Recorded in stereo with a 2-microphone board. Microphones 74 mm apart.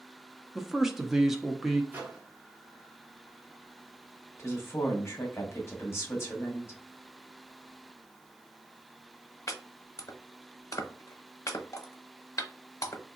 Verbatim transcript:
The first of these will be... There's a foreign trick I picked up in Switzerland.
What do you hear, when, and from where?
0.6 s a man speaking: 5° right (ahead or behind), 0.6 m
1.9 s a microwave: 25° right (ahead or behind), 1.2 m
4.4 s a woman speaking: 35° left (ahead or behind), 1.1 m
9.5 s chopping: 50° left (ahead or behind), 0.6 m